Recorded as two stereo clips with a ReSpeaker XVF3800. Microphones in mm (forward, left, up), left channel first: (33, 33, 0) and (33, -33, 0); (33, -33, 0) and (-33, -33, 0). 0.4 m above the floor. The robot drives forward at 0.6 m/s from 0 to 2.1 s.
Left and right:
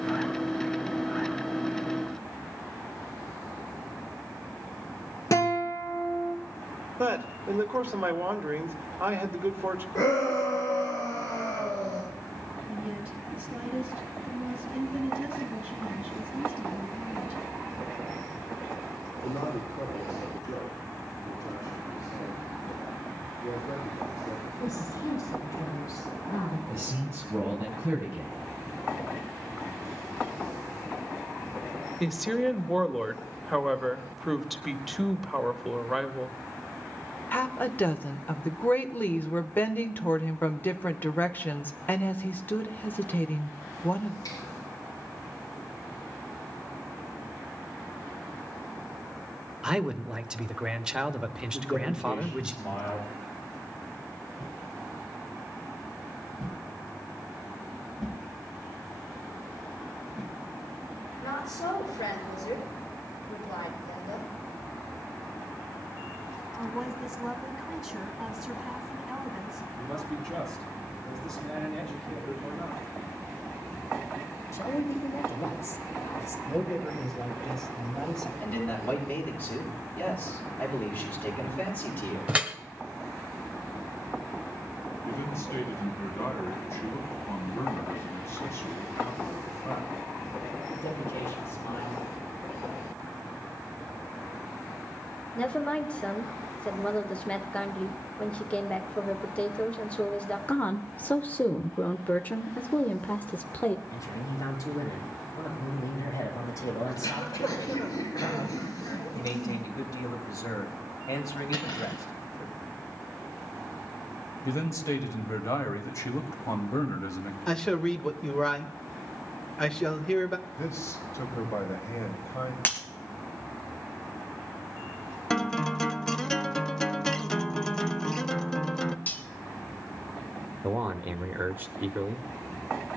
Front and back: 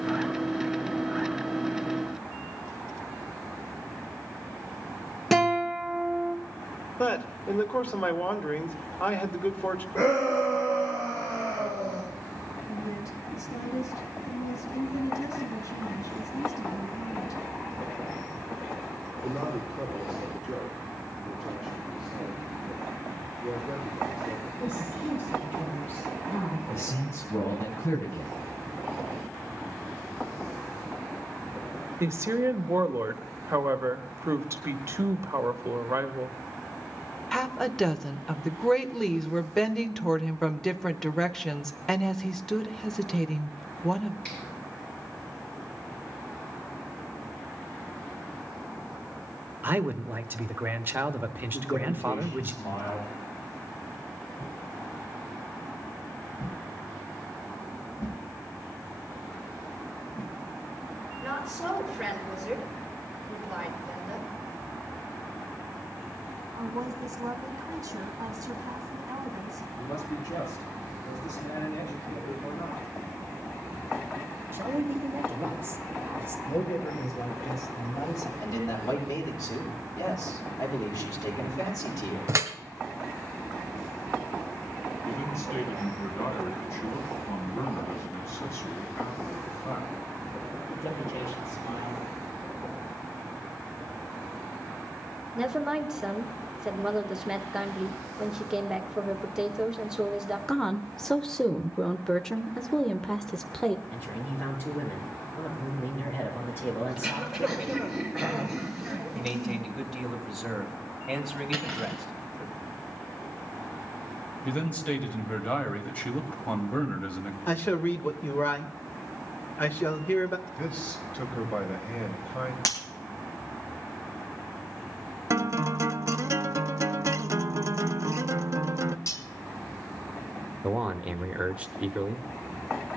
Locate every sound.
5.3 s a guitar: 85° left, 2 m
7.0 s a man speaking: 50° right, 1.3 m
9.9 s a shout: 55° left, 8.5 m
12.7 s a woman speaking: 20° right, 5.5 m
19.2 s a man speaking: 90° left, 5 m
24.6 s a woman speaking: 55° left, 9 m
26.7 s a man speaking: 25° right, 3.5 m
32.0 s a woman speaking: straight behind, 1.0 m
37.3 s a woman speaking: 75° left, 1.0 m
44.2 s a finger snap: 75° left, 6.5 m
49.6 s a man speaking: 160° right, 0.9 m
51.5 s a man speaking: 20° left, 9 m
54.4 s a whoosh: 10° right, 2.5 m
61.2 s a woman speaking: 85° left, 7 m
66.5 s a woman speaking: 175° left, 2.5 m
69.8 s a man speaking: 5° left, 7 m
74.5 s a man speaking: 125° left, 2.5 m
76.5 s a man speaking: 5° left, 2.5 m
78.4 s a man speaking: 25° left, 9.5 m
82.3 s dripping: 160° right, 1.5 m
85.0 s a man speaking: 40° left, 4 m
90.7 s a man speaking: 35° left, 9 m
95.3 s a woman speaking: 115° left, 1.1 m
100.5 s a woman speaking: 70° left, 0.8 m
103.9 s a man speaking: 55° left, 6.5 m
106.9 s throat clearing: 90° left, 5.5 m
109.2 s a man speaking: 90° left, 2.5 m
111.5 s cutlery clinking: 85° left, 2.5 m
114.5 s a man speaking: 65° left, 2.0 m
117.5 s a man speaking: 15° left, 1.2 m
120.5 s a man speaking: 60° left, 2.5 m
122.7 s breaking glass: 25° left, 2.0 m
125.3 s a guitar: 165° left, 0.5 m
129.1 s cutlery clinking: 30° left, 1.1 m
130.6 s a man speaking: 125° right, 1.0 m